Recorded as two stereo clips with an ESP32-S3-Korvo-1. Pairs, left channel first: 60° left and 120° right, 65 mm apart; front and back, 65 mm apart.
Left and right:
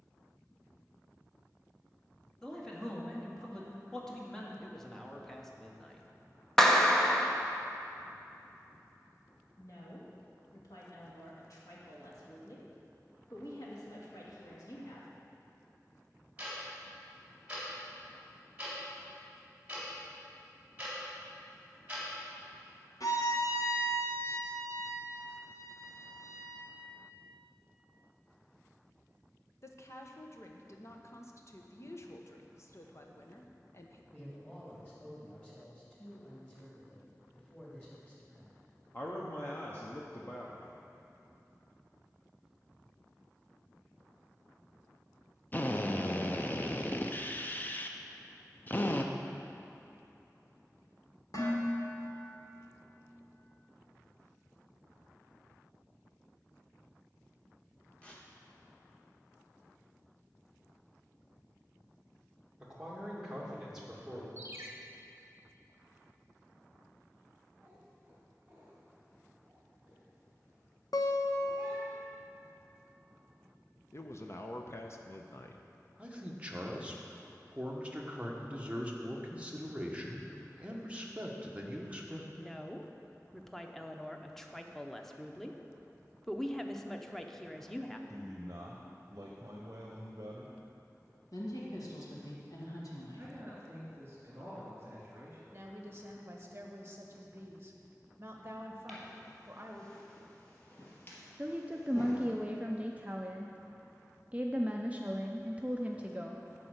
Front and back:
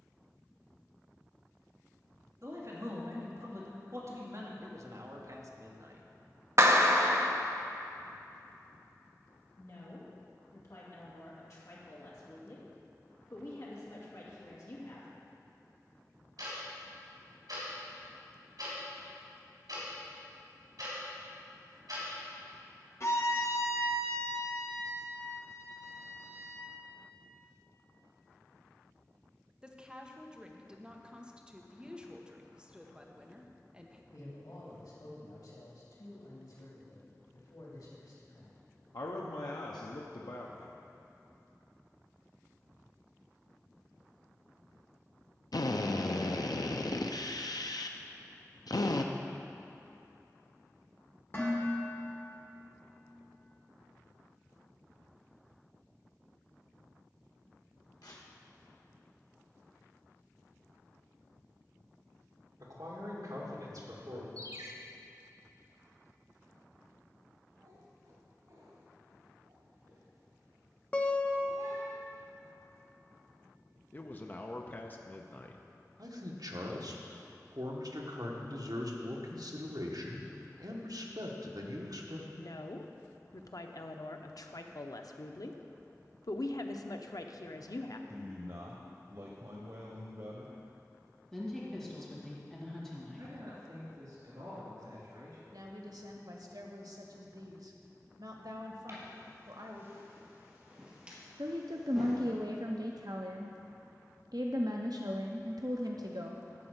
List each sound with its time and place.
2.4 s a man speaking: 140° left, 2 m
4.6 s a man speaking: 145° left, 1.1 m
6.6 s a clap: 145° left, 0.9 m
9.6 s a woman speaking: 35° left, 2 m
16.4 s ticking: 170° left, 3.5 m
23.0 s a violin: 40° left, 1.0 m
29.6 s a woman speaking: 105° left, 1.0 m
34.1 s a man speaking: 10° right, 3 m
38.9 s a man speaking: straight ahead, 0.8 m
45.5 s a drill: straight ahead, 0.6 m
51.3 s dishes clattering: 50° left, 3 m
58.0 s tearing paper: 10° right, 1.3 m
62.6 s a man speaking: 160° left, 2 m
64.4 s a ringtone: 170° right, 1.3 m
67.6 s a cat meowing: 170° left, 3.5 m
70.9 s a guitar: 70° left, 0.8 m
73.9 s a man speaking: 45° left, 0.6 m
76.0 s a man speaking: 170° left, 1.2 m
82.3 s a woman speaking: 25° right, 0.7 m
88.1 s a man speaking: 155° right, 0.9 m
91.3 s a woman speaking: 80° left, 2 m
93.2 s a man speaking: 175° right, 2.5 m
95.5 s a woman speaking: 175° right, 1.3 m
98.9 s footsteps: 150° left, 2.5 m; by 102.3 s 85° left, 2.5 m
101.4 s a woman speaking: 170° left, 0.5 m